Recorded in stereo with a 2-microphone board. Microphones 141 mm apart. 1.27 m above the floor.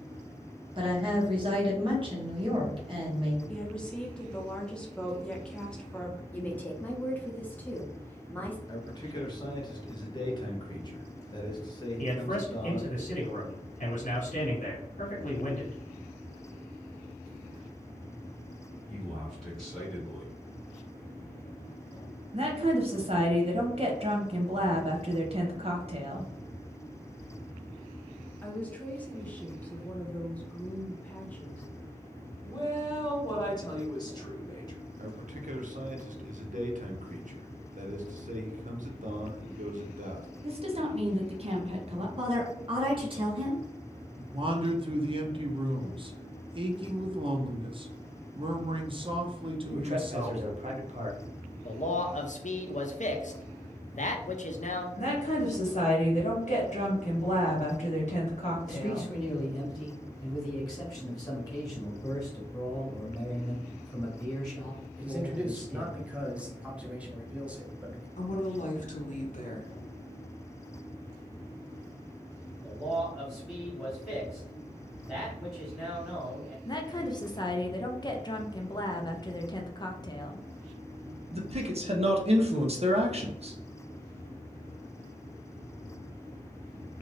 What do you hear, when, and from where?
0.8 s a woman speaking: 35° right (ahead or behind), 1.1 m
3.5 s a woman speaking: 5° left (ahead or behind), 0.8 m
6.3 s a woman speaking: 10° left (ahead or behind), 0.6 m
8.7 s a man speaking: 30° left (ahead or behind), 0.7 m
12.0 s a man speaking: 65° left (ahead or behind), 1.4 m
18.9 s a man speaking: 10° right (ahead or behind), 1.5 m
22.3 s a woman speaking: 45° right (ahead or behind), 0.8 m
28.4 s a woman speaking: 10° left (ahead or behind), 0.7 m
32.4 s a woman speaking: 30° left (ahead or behind), 1.1 m
35.0 s a man speaking: 65° right (ahead or behind), 0.7 m
40.4 s a woman speaking: 45° right (ahead or behind), 0.7 m
42.2 s a woman speaking: 40° right (ahead or behind), 0.7 m
44.2 s a man speaking: 40° right (ahead or behind), 0.6 m
49.6 s a man speaking: 50° right (ahead or behind), 0.8 m
51.6 s a man speaking: 60° left (ahead or behind), 0.6 m
55.0 s a woman speaking: 55° left (ahead or behind), 1.4 m
58.6 s a man speaking: 25° left (ahead or behind), 1.0 m
65.0 s a man speaking: 10° right (ahead or behind), 0.9 m
68.2 s a woman speaking: 60° left (ahead or behind), 0.8 m
72.6 s a man speaking: 15° right (ahead or behind), 1.5 m
76.7 s a woman speaking: 30° left (ahead or behind), 0.6 m
81.3 s a man speaking: 45° right (ahead or behind), 0.7 m